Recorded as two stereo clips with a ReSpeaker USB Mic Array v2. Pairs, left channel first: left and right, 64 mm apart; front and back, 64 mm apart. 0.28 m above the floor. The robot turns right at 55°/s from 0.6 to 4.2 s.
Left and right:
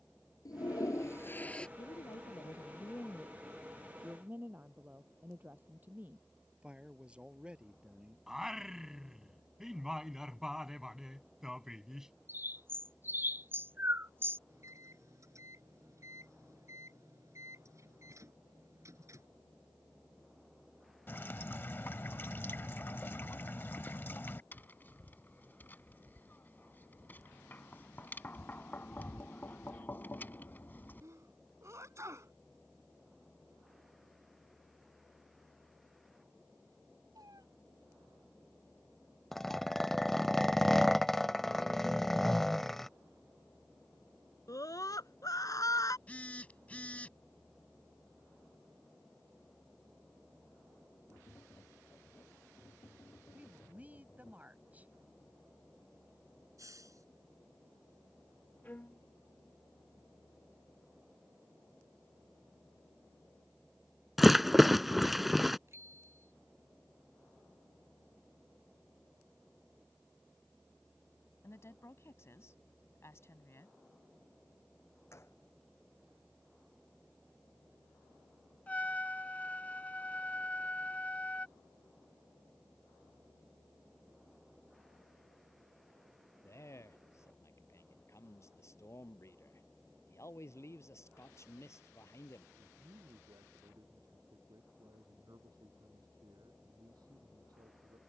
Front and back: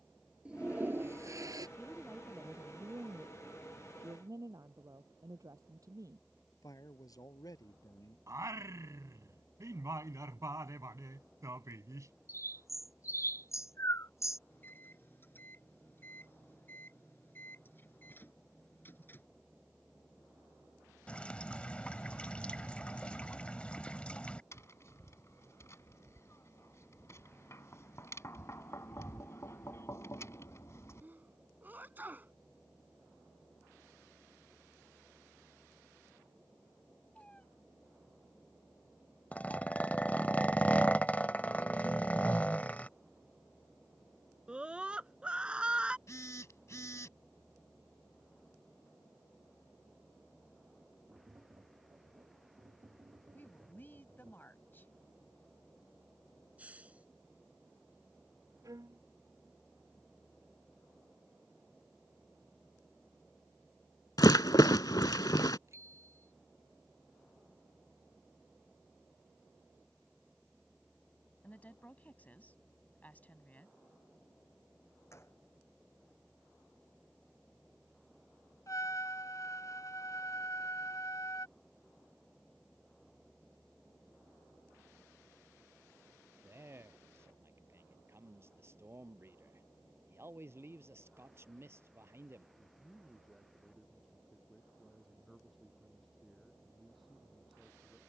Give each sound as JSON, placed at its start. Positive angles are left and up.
{"t": 0.5, "sound": "a toilet flushing", "azimuth_deg": 105}
{"t": 1.8, "sound": "a woman speaking", "azimuth_deg": 75}
{"t": 6.6, "sound": "a man speaking", "azimuth_deg": -20}
{"t": 8.3, "sound": "singing", "azimuth_deg": -170}
{"t": 12.3, "sound": "a bird", "azimuth_deg": -40}
{"t": 14.5, "sound": "a microwave", "azimuth_deg": -55}
{"t": 21.1, "sound": "dripping", "azimuth_deg": 60}
{"t": 24.5, "sound": "tapping", "azimuth_deg": 35}
{"t": 31.0, "sound": "a sneeze", "azimuth_deg": -125}
{"t": 37.1, "sound": "a cat meowing", "azimuth_deg": -70}
{"t": 39.3, "sound": "a zipper", "azimuth_deg": 10}
{"t": 44.5, "sound": "a scream", "azimuth_deg": 105}
{"t": 46.1, "sound": "a phone buzzing", "azimuth_deg": 25}
{"t": 51.1, "sound": "tapping", "azimuth_deg": 135}
{"t": 53.3, "sound": "a woman speaking", "azimuth_deg": -40}
{"t": 56.6, "sound": "a hiss", "azimuth_deg": -115}
{"t": 58.6, "sound": "a violin", "azimuth_deg": 150}
{"t": 64.2, "sound": "a rattle", "azimuth_deg": -5}
{"t": 65.7, "sound": "a bicycle bell", "azimuth_deg": -140}
{"t": 71.4, "sound": "a woman speaking", "azimuth_deg": 60}
{"t": 75.1, "sound": "a gunshot", "azimuth_deg": 45}
{"t": 78.7, "sound": "a trumpet", "azimuth_deg": 25}
{"t": 86.4, "sound": "a man speaking", "azimuth_deg": 130}
{"t": 92.6, "sound": "a man speaking", "azimuth_deg": -90}